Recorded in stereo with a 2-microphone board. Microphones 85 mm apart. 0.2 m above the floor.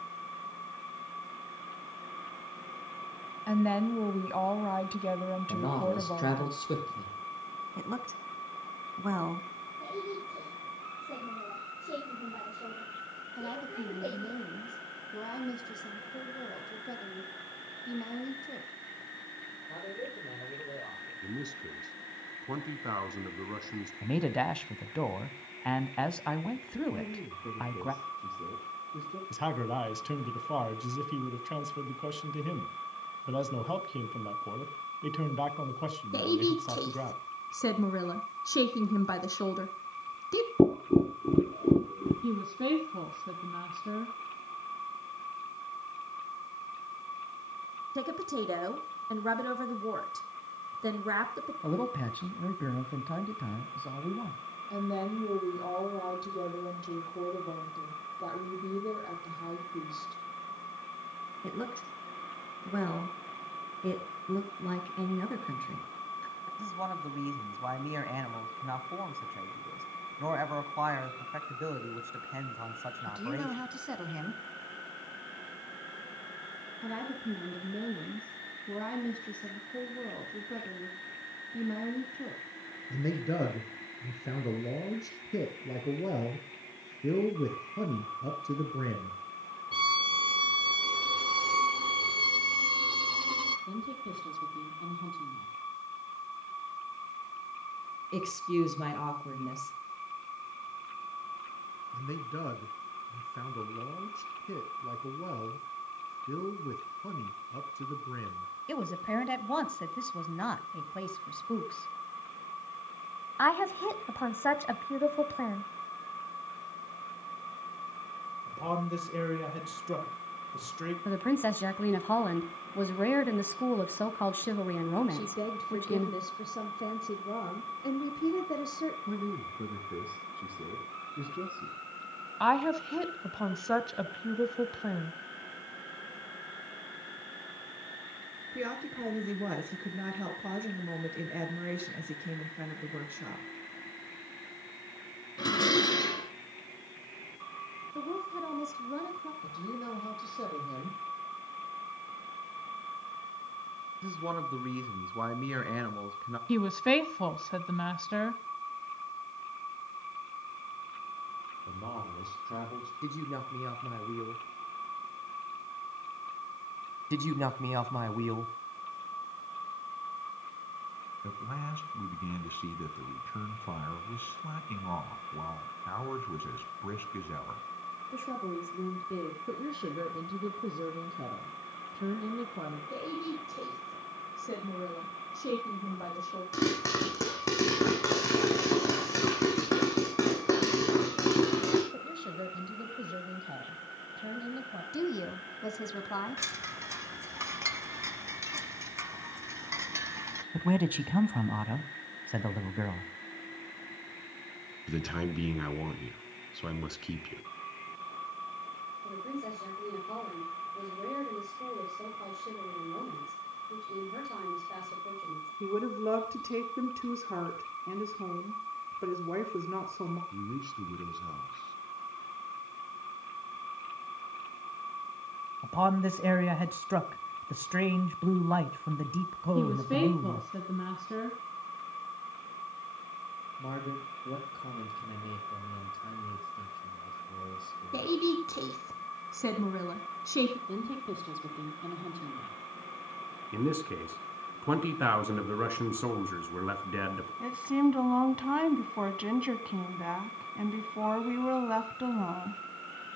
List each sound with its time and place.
3.5 s a woman speaking: 20° left (ahead or behind), 1.3 m
5.5 s a man speaking: 65° left (ahead or behind), 4 m
7.8 s a woman speaking: 30° right (ahead or behind), 1.5 m
9.8 s a woman speaking: 40° left (ahead or behind), 9.5 m
13.3 s a woman speaking: 55° left (ahead or behind), 4 m
19.7 s a man speaking: 80° left, 9.5 m
21.2 s a man speaking: 55° right (ahead or behind), 1.8 m
24.0 s a man speaking: 15° left (ahead or behind), 1.1 m
26.9 s a man speaking: 35° left (ahead or behind), 4.5 m
29.3 s a man speaking: centre (ahead or behind), 1.8 m
36.1 s a woman speaking: 45° left (ahead or behind), 1.9 m
40.6 s tapping: 30° left (ahead or behind), 1.3 m
42.2 s a woman speaking: 60° right (ahead or behind), 2.5 m
48.0 s a woman speaking: 45° right (ahead or behind), 2.5 m
51.6 s a man speaking: 20° left (ahead or behind), 1.2 m
54.7 s a woman speaking: 60° left (ahead or behind), 7.5 m
61.4 s a woman speaking: 15° left (ahead or behind), 3.5 m
66.6 s a man speaking: 30° right (ahead or behind), 1.8 m
73.0 s a man speaking: 10° right (ahead or behind), 1.9 m
76.8 s a woman speaking: 15° left (ahead or behind), 3 m
82.9 s a man speaking: 45° left (ahead or behind), 3 m
89.7 s a violin: 85° right, 1.8 m
93.7 s a woman speaking: 75° left (ahead or behind), 6.5 m
98.1 s a woman speaking: 5° left (ahead or behind), 4.5 m
101.9 s a man speaking: 35° left (ahead or behind), 2.5 m
108.7 s a woman speaking: 15° left (ahead or behind), 1.4 m
113.4 s a woman speaking: 25° left (ahead or behind), 1.2 m
118.5 s a man speaking: centre (ahead or behind), 6 m
121.0 s a woman speaking: 25° left (ahead or behind), 1.1 m
125.1 s a woman speaking: 55° left (ahead or behind), 3.5 m
129.1 s a man speaking: 15° right (ahead or behind), 3.5 m
132.4 s a woman speaking: 5° left (ahead or behind), 1.1 m
138.5 s a woman speaking: 20° right (ahead or behind), 3.5 m
145.4 s dishes clattering: 55° left (ahead or behind), 2 m
147.9 s a woman speaking: 40° left (ahead or behind), 2.5 m
149.4 s a man speaking: 60° left (ahead or behind), 7 m
154.0 s a man speaking: 15° right (ahead or behind), 1.9 m
156.5 s a woman speaking: 10° left (ahead or behind), 1.0 m
161.7 s a man speaking: 60° left (ahead or behind), 6 m
163.0 s a man speaking: 35° left (ahead or behind), 2.5 m
167.1 s a man speaking: 30° right (ahead or behind), 1.1 m
171.2 s a man speaking: 25° left (ahead or behind), 1.9 m
178.1 s a woman speaking: 30° left (ahead or behind), 6 m
179.5 s a woman speaking: 60° right (ahead or behind), 2 m
182.9 s a woman speaking: 45° left (ahead or behind), 8.5 m
186.5 s a pop: 40° left (ahead or behind), 4.5 m
191.9 s a woman speaking: 70° right (ahead or behind), 4 m
194.9 s a woman speaking: 45° left (ahead or behind), 1.8 m
196.4 s a chime: 35° right (ahead or behind), 1.1 m
200.5 s a man speaking: 20° right (ahead or behind), 1.1 m
204.9 s a man speaking: 5° right (ahead or behind), 2 m
209.0 s a woman speaking: centre (ahead or behind), 9.5 m
215.6 s a woman speaking: 35° right (ahead or behind), 4 m
220.3 s a man speaking: 55° right (ahead or behind), 2.5 m
225.6 s a man speaking: 25° right (ahead or behind), 1.1 m
229.6 s a woman speaking: 5° right (ahead or behind), 3 m
233.6 s a man speaking: 65° left (ahead or behind), 4.5 m
237.9 s a woman speaking: 40° left (ahead or behind), 2 m
240.7 s a woman speaking: 15° right (ahead or behind), 5 m
243.5 s a man speaking: 25° right (ahead or behind), 2.5 m
247.4 s a woman speaking: 15° right (ahead or behind), 1.7 m